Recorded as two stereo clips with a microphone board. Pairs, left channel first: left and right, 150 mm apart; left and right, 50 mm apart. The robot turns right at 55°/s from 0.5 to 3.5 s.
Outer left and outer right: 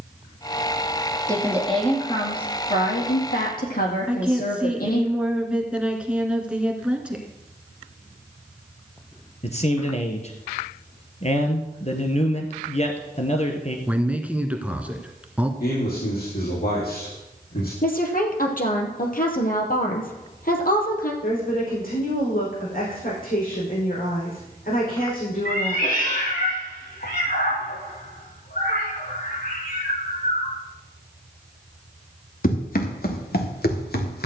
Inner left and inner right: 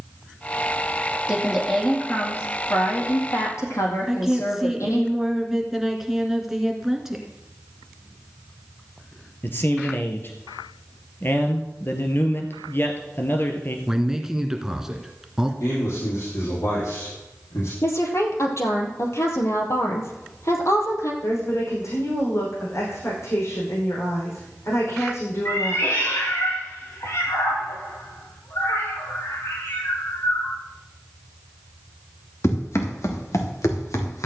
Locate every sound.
1.3 s a woman speaking: 25° right, 4 m; by 5.1 s 100° left, 4 m
4.1 s a woman speaking: 5° right (ahead or behind), 1.6 m
9.4 s a man speaking: 45° left (ahead or behind), 1.9 m
13.9 s a man speaking: 10° right (ahead or behind), 1.2 m
15.6 s a man speaking: 75° left (ahead or behind), 6 m
17.8 s a woman speaking: 65° left (ahead or behind), 2.5 m
21.2 s a woman speaking: 70° left (ahead or behind), 5.5 m
25.4 s a cat meowing: 80° left, 5 m
32.4 s running footsteps: 65° left (ahead or behind), 3 m; by 34.3 s 85° left, 2.5 m